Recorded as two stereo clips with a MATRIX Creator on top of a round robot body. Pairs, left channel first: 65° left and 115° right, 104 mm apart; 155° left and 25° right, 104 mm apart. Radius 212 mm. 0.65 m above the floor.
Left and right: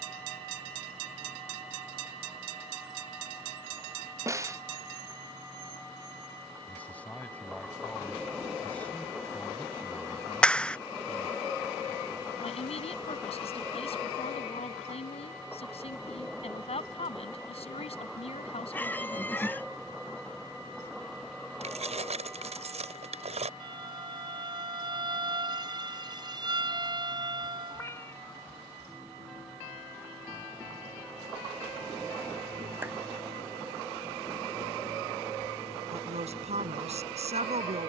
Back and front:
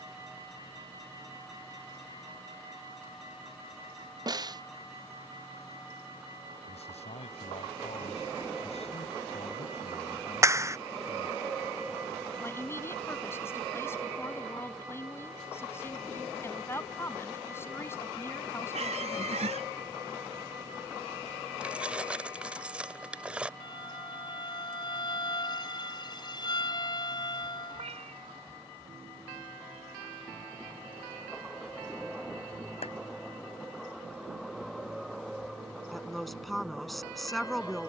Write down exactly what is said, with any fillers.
The society was always pursued for literary enrichment. My immediate purpose is to place before the world plainly, succinctly, and without comment a series of mere household events. Los Panos, several buildings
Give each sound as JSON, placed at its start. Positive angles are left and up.
{"t": 4.3, "sound": "a snare drum", "azimuth_deg": -60}
{"t": 6.7, "sound": "a man speaking", "azimuth_deg": 145}
{"t": 10.4, "sound": "a clap", "azimuth_deg": -5}
{"t": 12.4, "sound": "a woman speaking", "azimuth_deg": 90}
{"t": 18.7, "sound": "a squeak", "azimuth_deg": -5}
{"t": 21.6, "sound": "keys jangling", "azimuth_deg": -105}
{"t": 23.6, "sound": "a violin", "azimuth_deg": -160}
{"t": 27.7, "sound": "a cat meowing", "azimuth_deg": 0}
{"t": 32.8, "sound": "a clap", "azimuth_deg": 175}
{"t": 35.9, "sound": "a woman speaking", "azimuth_deg": -115}